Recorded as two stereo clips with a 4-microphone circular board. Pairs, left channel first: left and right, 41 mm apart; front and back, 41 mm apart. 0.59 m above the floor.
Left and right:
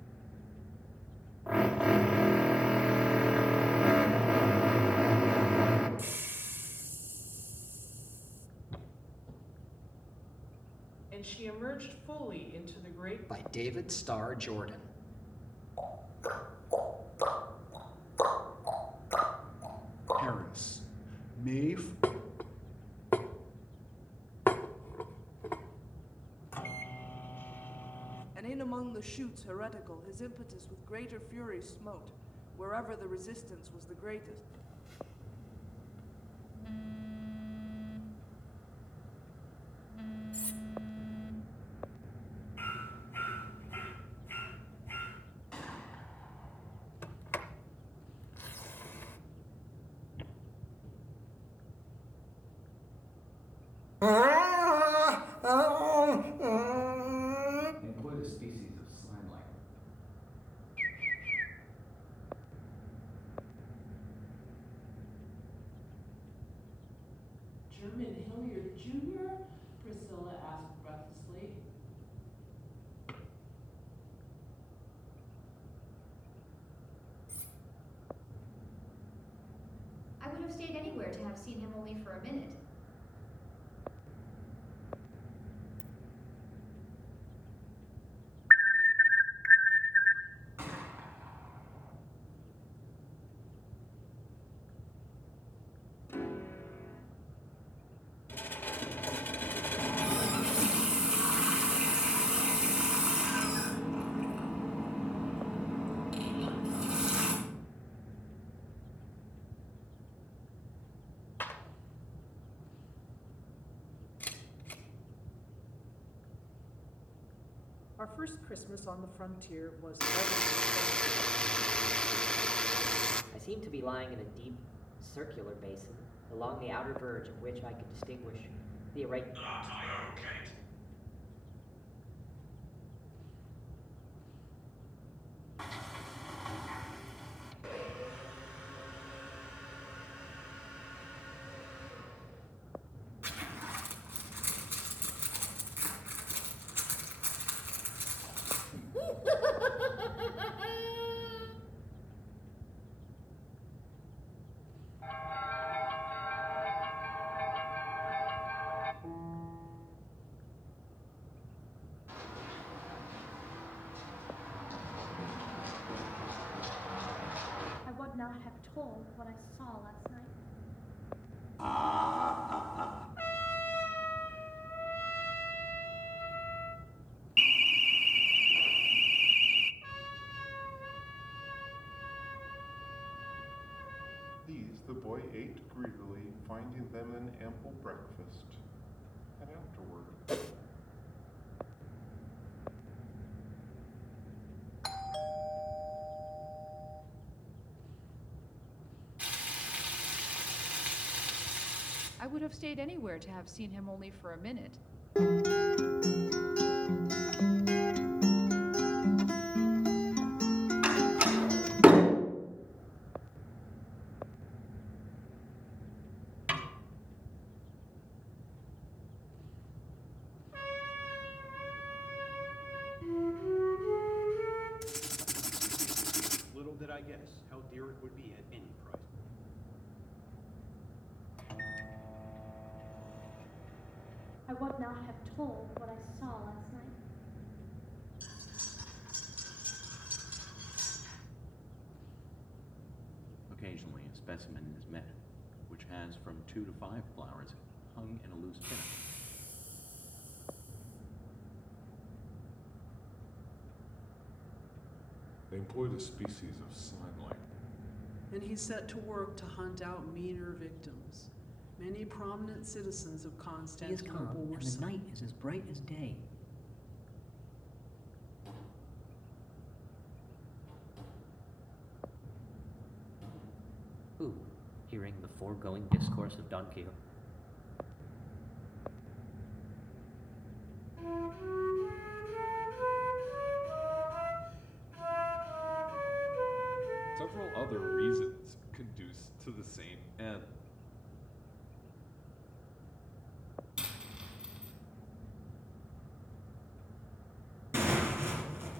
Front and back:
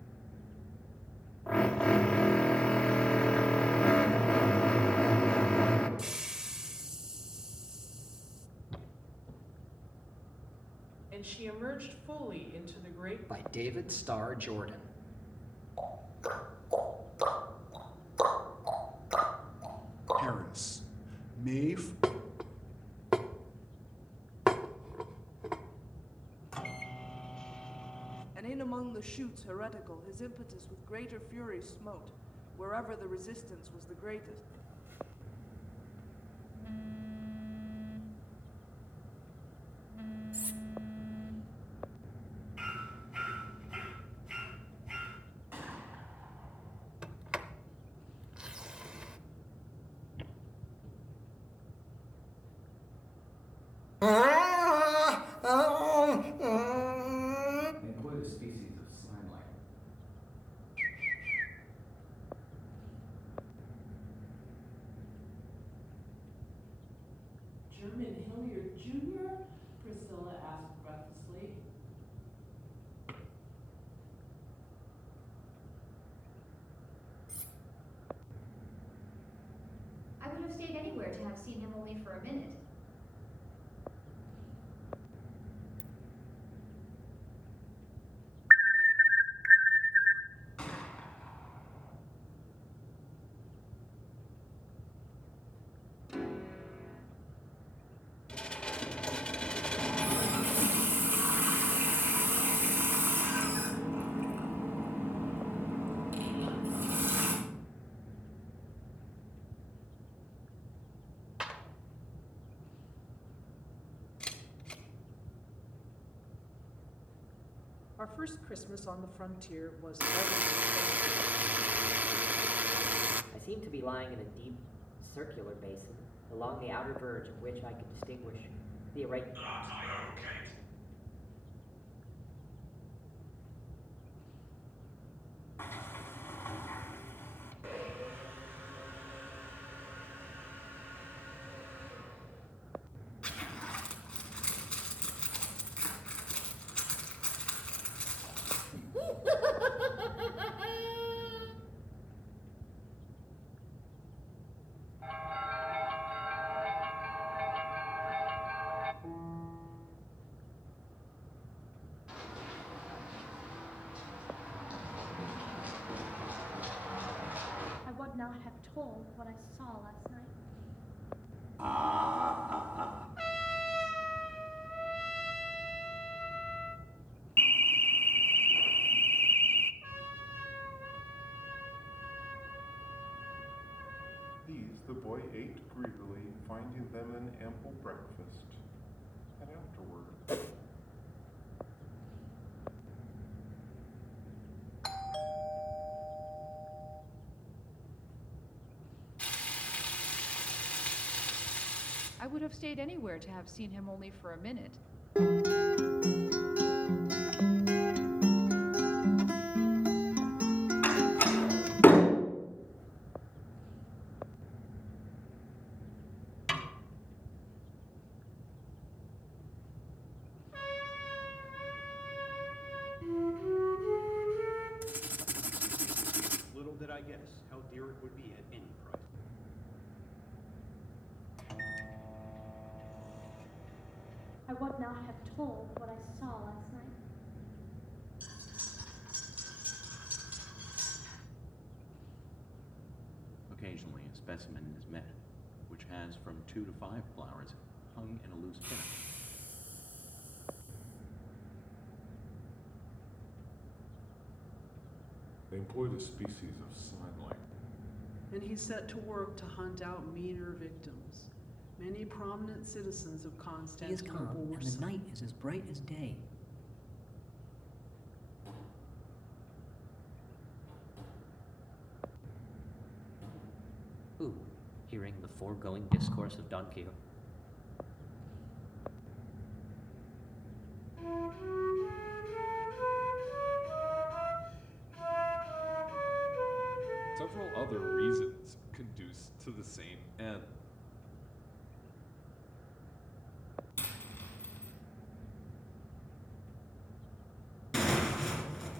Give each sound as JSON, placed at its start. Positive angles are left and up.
{"t": 1.5, "sound": "a drill", "azimuth_deg": -45, "distance_m": 1.3}
{"t": 6.0, "sound": "a hiss", "azimuth_deg": -110, "distance_m": 0.5}
{"t": 8.7, "sound": "footsteps", "azimuth_deg": 85, "distance_m": 0.9}
{"t": 11.1, "sound": "a woman speaking", "azimuth_deg": 145, "distance_m": 3.0}
{"t": 13.3, "sound": "a man speaking", "azimuth_deg": 160, "distance_m": 1.6}
{"t": 15.8, "sound": "ticking", "azimuth_deg": 115, "distance_m": 6.0}
{"t": 20.2, "sound": "a man speaking", "azimuth_deg": 85, "distance_m": 1.1}
{"t": 22.0, "sound": "dishes clattering", "azimuth_deg": 110, "distance_m": 0.7}
{"t": 26.5, "sound": "a microwave", "azimuth_deg": 70, "distance_m": 0.9}
{"t": 28.4, "sound": "a woman speaking", "azimuth_deg": 30, "distance_m": 0.9}
{"t": 34.5, "sound": "a phone buzzing", "azimuth_deg": -170, "distance_m": 1.4}
{"t": 40.3, "sound": "cutlery clinking", "azimuth_deg": 145, "distance_m": 1.0}
{"t": 42.6, "sound": "hammering", "azimuth_deg": 115, "distance_m": 4.5}
{"t": 45.5, "sound": "a gunshot", "azimuth_deg": 160, "distance_m": 4.0}
{"t": 47.0, "sound": "a sliding door", "azimuth_deg": 115, "distance_m": 0.7}
{"t": 50.2, "sound": "footsteps", "azimuth_deg": 90, "distance_m": 0.8}
{"t": 54.0, "sound": "crying", "azimuth_deg": -95, "distance_m": 0.6}
{"t": 57.8, "sound": "a man speaking", "azimuth_deg": -145, "distance_m": 4.5}
{"t": 60.8, "sound": "a bird", "azimuth_deg": 90, "distance_m": 0.8}
{"t": 67.7, "sound": "a woman speaking", "azimuth_deg": 165, "distance_m": 5.5}
{"t": 73.1, "sound": "a drawer", "azimuth_deg": 155, "distance_m": 1.5}
{"t": 77.3, "sound": "cutlery clinking", "azimuth_deg": -100, "distance_m": 3.0}
{"t": 80.2, "sound": "a woman speaking", "azimuth_deg": 180, "distance_m": 6.5}
{"t": 85.8, "sound": "a ringtone", "azimuth_deg": -95, "distance_m": 1.3}
{"t": 88.5, "sound": "an alarm", "azimuth_deg": 100, "distance_m": 0.6}
{"t": 90.6, "sound": "a gunshot", "azimuth_deg": -70, "distance_m": 3.0}
{"t": 96.1, "sound": "a piano", "azimuth_deg": 105, "distance_m": 2.0}
{"t": 98.3, "sound": "dishes clattering", "azimuth_deg": 65, "distance_m": 1.4}
{"t": 99.8, "sound": "a running tap", "azimuth_deg": -160, "distance_m": 4.5}
{"t": 111.4, "sound": "a clap", "azimuth_deg": 115, "distance_m": 1.7}
{"t": 114.2, "sound": "a camera shutter", "azimuth_deg": 65, "distance_m": 1.6}
{"t": 118.0, "sound": "a woman speaking", "azimuth_deg": 60, "distance_m": 1.4}
{"t": 120.0, "sound": "a buzzer", "azimuth_deg": 150, "distance_m": 0.5}
{"t": 123.3, "sound": "a man speaking", "azimuth_deg": 10, "distance_m": 1.3}
{"t": 129.3, "sound": "whispering", "azimuth_deg": -155, "distance_m": 7.5}
{"t": 135.6, "sound": "a sliding door", "azimuth_deg": -5, "distance_m": 1.7}
{"t": 137.6, "sound": "a blender", "azimuth_deg": -160, "distance_m": 4.5}
{"t": 143.2, "sound": "a zipper", "azimuth_deg": -65, "distance_m": 3.0}
{"t": 148.7, "sound": "laughter", "azimuth_deg": 140, "distance_m": 2.0}
{"t": 155.0, "sound": "a bell", "azimuth_deg": 125, "distance_m": 0.6}
{"t": 159.0, "sound": "a piano", "azimuth_deg": -105, "distance_m": 2.0}
{"t": 162.1, "sound": "running footsteps", "azimuth_deg": -110, "distance_m": 8.5}
{"t": 167.9, "sound": "a woman speaking", "azimuth_deg": 130, "distance_m": 0.9}
{"t": 171.6, "sound": "laughter", "azimuth_deg": 170, "distance_m": 0.9}
{"t": 173.2, "sound": "a trumpet", "azimuth_deg": 90, "distance_m": 2.5}
{"t": 177.4, "sound": "an alarm", "azimuth_deg": 5, "distance_m": 0.5}
{"t": 179.8, "sound": "a trumpet", "azimuth_deg": 180, "distance_m": 2.0}
{"t": 184.5, "sound": "a man speaking", "azimuth_deg": -35, "distance_m": 2.5}
{"t": 190.3, "sound": "a whoosh", "azimuth_deg": 15, "distance_m": 0.8}
{"t": 194.8, "sound": "a doorbell", "azimuth_deg": 25, "distance_m": 1.3}
{"t": 199.2, "sound": "frying", "azimuth_deg": -45, "distance_m": 1.9}
{"t": 202.2, "sound": "a woman speaking", "azimuth_deg": -30, "distance_m": 0.6}
{"t": 205.2, "sound": "a guitar", "azimuth_deg": 145, "distance_m": 0.8}
{"t": 210.8, "sound": "a door slam", "azimuth_deg": -45, "distance_m": 5.0}
{"t": 216.5, "sound": "a snare drum", "azimuth_deg": -85, "distance_m": 1.3}
{"t": 220.5, "sound": "a trumpet", "azimuth_deg": -70, "distance_m": 4.0}
{"t": 223.0, "sound": "a flute", "azimuth_deg": 145, "distance_m": 4.5}
{"t": 224.8, "sound": "writing", "azimuth_deg": 170, "distance_m": 0.7}
{"t": 226.5, "sound": "a man speaking", "azimuth_deg": -45, "distance_m": 1.5}
{"t": 231.4, "sound": "a microwave", "azimuth_deg": 75, "distance_m": 0.7}
{"t": 234.5, "sound": "a woman speaking", "azimuth_deg": -135, "distance_m": 1.3}
{"t": 238.2, "sound": "cutlery clinking", "azimuth_deg": -135, "distance_m": 9.0}
{"t": 243.5, "sound": "a man speaking", "azimuth_deg": 50, "distance_m": 0.7}
{"t": 248.6, "sound": "a hiss", "azimuth_deg": -135, "distance_m": 5.5}
{"t": 255.5, "sound": "a man speaking", "azimuth_deg": -160, "distance_m": 1.6}
{"t": 258.3, "sound": "a woman speaking", "azimuth_deg": 15, "distance_m": 1.0}
{"t": 263.8, "sound": "a man speaking", "azimuth_deg": 90, "distance_m": 1.0}
{"t": 268.4, "sound": "a cupboard door", "azimuth_deg": -165, "distance_m": 8.0}
{"t": 274.2, "sound": "a man speaking", "azimuth_deg": -65, "distance_m": 0.9}
{"t": 275.9, "sound": "an explosion", "azimuth_deg": -70, "distance_m": 0.7}
{"t": 281.0, "sound": "a flute", "azimuth_deg": -65, "distance_m": 2.5}
{"t": 287.2, "sound": "a man speaking", "azimuth_deg": 75, "distance_m": 0.8}
{"t": 293.8, "sound": "a dropped coin", "azimuth_deg": -25, "distance_m": 3.5}
{"t": 297.7, "sound": "tearing paper", "azimuth_deg": -85, "distance_m": 3.5}